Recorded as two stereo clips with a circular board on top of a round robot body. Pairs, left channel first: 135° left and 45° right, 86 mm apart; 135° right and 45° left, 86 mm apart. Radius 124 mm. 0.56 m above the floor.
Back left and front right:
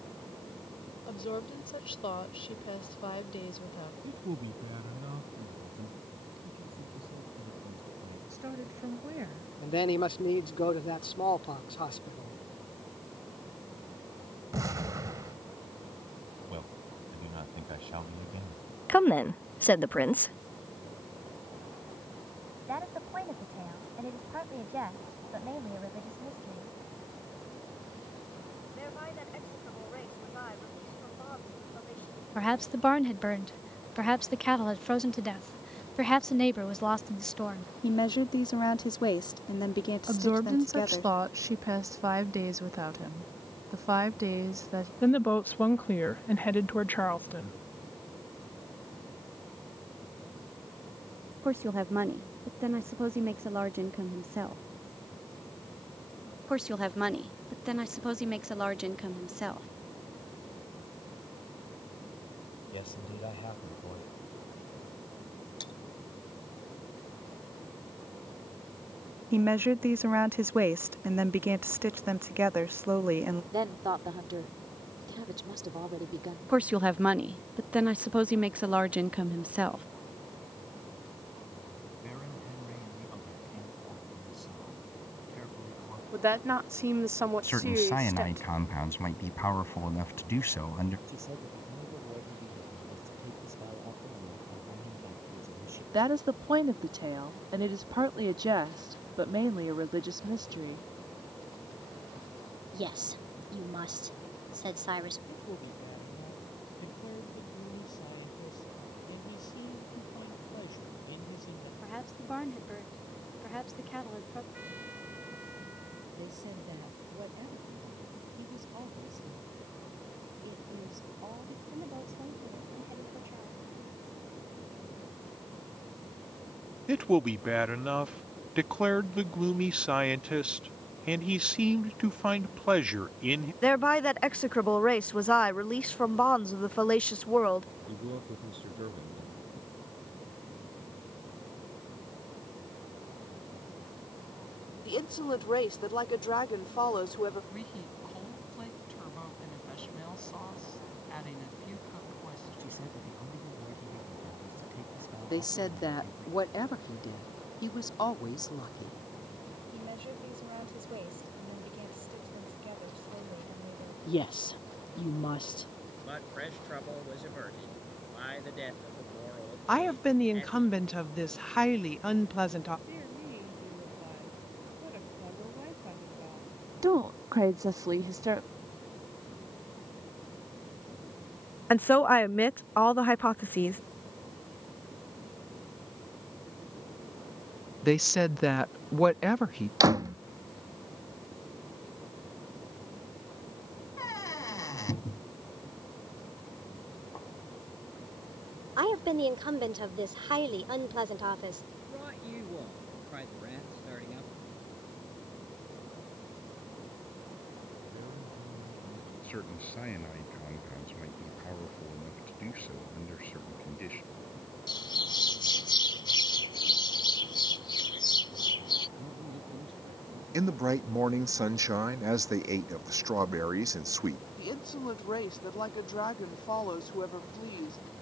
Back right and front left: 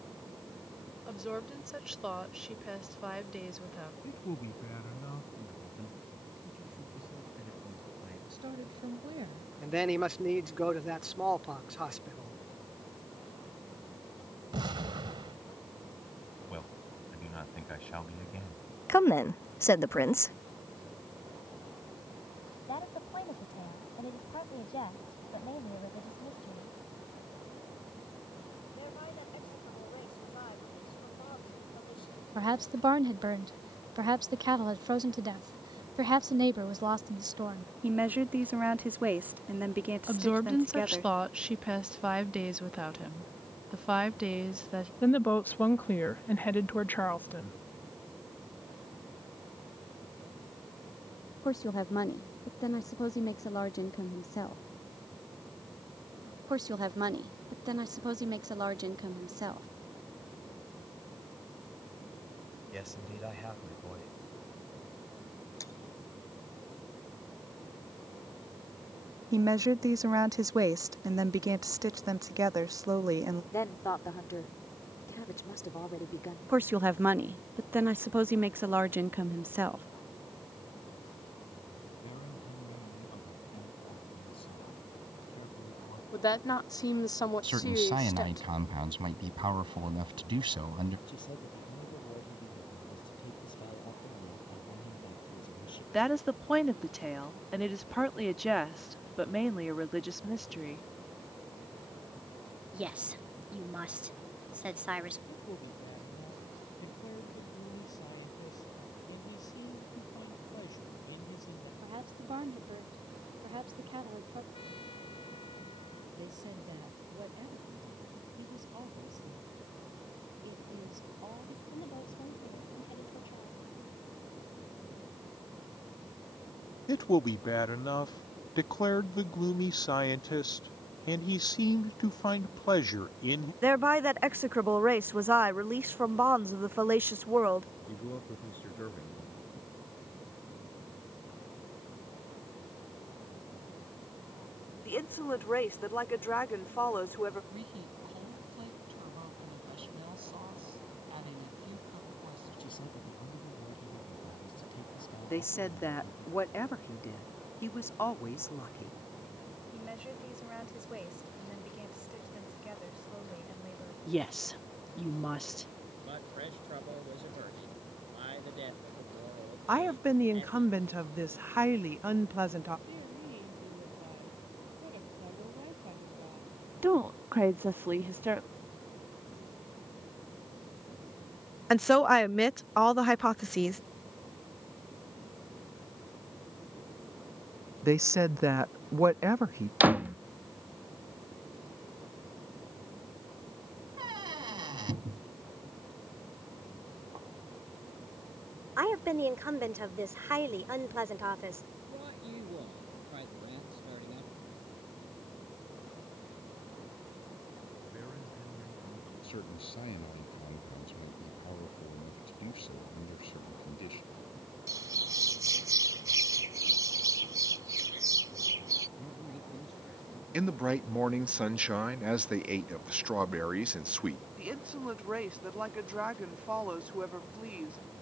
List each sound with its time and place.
1.1 s a woman speaking: 130° left
4.0 s a man speaking: 75° right
5.3 s a man speaking: 35° right
8.3 s a woman speaking: 10° left
9.6 s a man speaking: 130° left
14.5 s an explosion: 10° left
16.5 s a man speaking: 60° right
18.9 s a woman speaking: 170° right
22.7 s a woman speaking: 110° right
28.8 s a woman speaking: 150° right
32.4 s a woman speaking: 55° left
37.8 s a woman speaking: 115° left
40.1 s a woman speaking: 30° right
45.0 s a woman speaking: straight behind
51.4 s a woman speaking: 100° right
56.5 s a woman speaking: 35° left
62.7 s a man speaking: 130° left
65.6 s breaking glass: 170° left
69.3 s a woman speaking: 10° left
73.5 s a woman speaking: 80° right
76.5 s a woman speaking: 15° left
82.0 s a man speaking: 135° right
86.1 s a woman speaking: 100° right
87.4 s a man speaking: 75° left
91.1 s a man speaking: 105° right
95.9 s a woman speaking: 45° right
102.7 s a woman speaking: 30° right
105.3 s a man speaking: straight behind
111.8 s a woman speaking: 50° left
114.5 s a trumpet: 115° right
116.2 s a woman speaking: straight ahead
121.7 s a woman speaking: 105° right
126.9 s a man speaking: 120° right
133.6 s a woman speaking: 75° left
137.9 s a man speaking: 65° right
144.8 s a woman speaking: 160° left
147.5 s a woman speaking: 55° left
152.6 s a man speaking: 110° right
155.3 s a woman speaking: 165° left
159.7 s a woman speaking: 35° right
164.1 s a woman speaking: 140° left
166.1 s a man speaking: 45° left
169.7 s a woman speaking: 60° left
172.9 s a woman speaking: 15° left
176.8 s a woman speaking: 15° right
181.7 s a woman speaking: 145° left
187.8 s a woman speaking: 45° left
189.8 s a door slam: 20° right
194.0 s a squeak: 80° left
198.8 s a woman speaking: 15° right
201.9 s a man speaking: 30° left
207.9 s a man speaking: 35° right
209.2 s a man speaking: 150° right
214.7 s a bird: 100° left
219.0 s a man speaking: 45° right
220.3 s a man speaking: 25° right
224.4 s a woman speaking: 120° left